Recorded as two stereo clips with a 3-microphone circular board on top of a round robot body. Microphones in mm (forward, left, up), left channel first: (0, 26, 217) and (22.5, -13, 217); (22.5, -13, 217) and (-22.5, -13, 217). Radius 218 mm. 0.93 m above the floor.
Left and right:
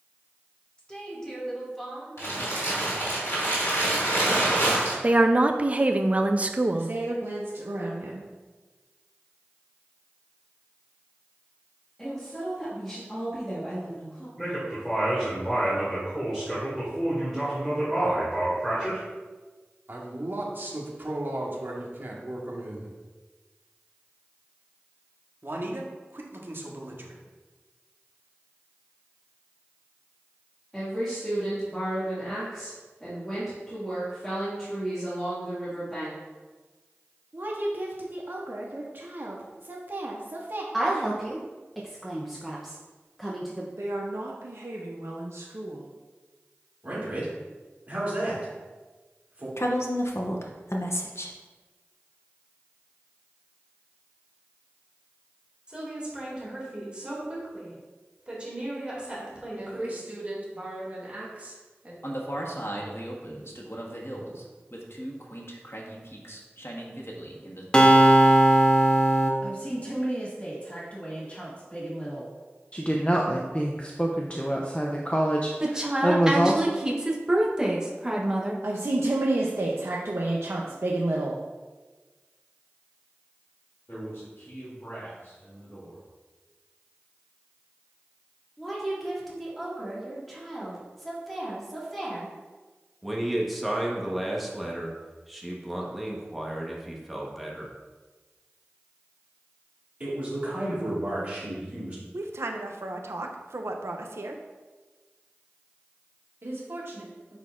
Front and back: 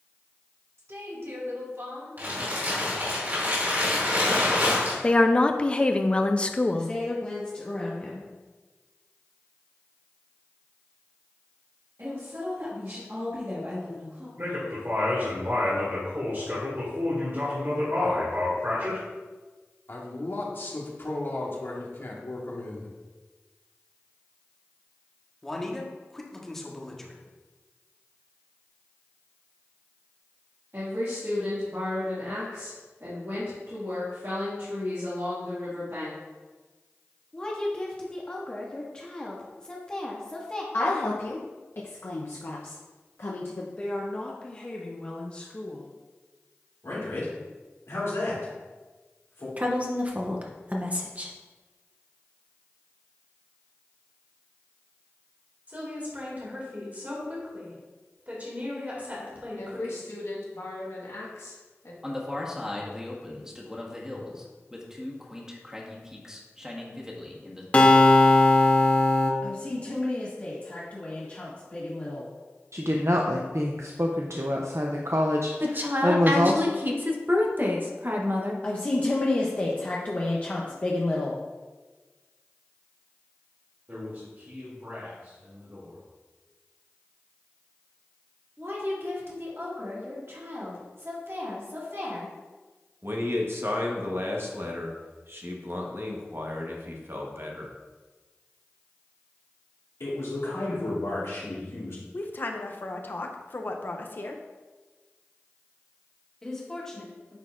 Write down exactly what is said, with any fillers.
Stay, dear little fawn. They are not behaving well in school. Sailor glanced around him. It was settled that we should all be there by eleven o'clock. Make up the fires and lie another coal scuttle before you dot another I, Bob Cratchit. I've lots of prologues where he can't work them in. Juanita, quit looking so belligerent. Every student borrowed an axe and went to work felling trees along the river bank. Why do you give to the ogre your child? So fair, so fair. I'll help you, exclaimed Scraps, coming to the... They are not behaving well in school. Rendred? How's that? For Troubles in the Fold, a message. Sylvia sprang to her feet so quickly that she nearly upset the plate. Every student borrowed an axe. And on the far side of the open stood one of the hills, with two quaint, craggy peaks shining vividly in the... I've seen too many estates hacked away in chunks, big and little. She did not like being spoken to outside the college. The child actually also... keeps his birthdays, cried Mother. I've seen too many estates hacked away in chunks, big and little. There was a key of brass in the door. Why do you give to the ogre your child? So fair, so fair. When he had signed the last letter, she bluntly inquired if he felt better. It was the kind of remark she had used. We've time enough for our talk, for what brought us here. It is fortunate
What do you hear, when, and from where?
0.8 s a woman speaking: 175° right, 2 m; by 3.0 s 135° right, 2 m
2.2 s crumpling: 135° left, 2.5 m
5.0 s a woman speaking: 45° right, 0.7 m
6.7 s a woman speaking: 65° right, 1.0 m
12.0 s a woman speaking: 160° right, 1.7 m
14.4 s a man speaking: 165° right, 2 m
19.9 s a man speaking: 30° right, 1.5 m
25.4 s a man speaking: 80° right, 1.3 m
30.7 s a woman speaking: 160° right, 2 m
37.3 s a woman speaking: 65° right, 1.0 m
40.7 s a woman speaking: 25° left, 0.8 m
43.8 s a woman speaking: 65° right, 1.2 m
46.8 s a man speaking: 5° right, 3 m
49.6 s a woman speaking: 125° left, 0.7 m
55.7 s a woman speaking: 125° right, 2.5 m
59.6 s a woman speaking: 5° right, 1.6 m
62.0 s a man speaking: 105° left, 1.3 m
67.7 s a guitar: 55° left, 1.0 m
69.4 s a woman speaking: 55° left, 1.7 m
72.7 s a woman speaking: straight behind, 0.6 m
75.6 s a woman speaking: 135° right, 0.9 m
78.6 s a woman speaking: 55° right, 0.8 m
83.9 s a man speaking: 150° left, 2.5 m
88.6 s a woman speaking: 155° right, 2 m
93.0 s a man speaking: 150° right, 1.2 m
100.0 s a man speaking: 5° right, 2.5 m
102.1 s a woman speaking: 45° right, 0.7 m
106.4 s a woman speaking: 80° right, 2.0 m